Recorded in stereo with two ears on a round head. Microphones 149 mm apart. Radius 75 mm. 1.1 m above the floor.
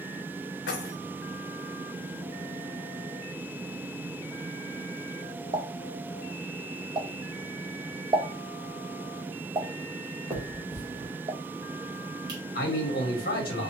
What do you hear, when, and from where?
0.7 s keys jangling: 75° left (ahead or behind), 1.0 m
5.5 s a pop: 20° right (ahead or behind), 0.6 m
10.3 s a finger snap: 25° right (ahead or behind), 1.5 m
12.6 s a man speaking: 60° left (ahead or behind), 1.8 m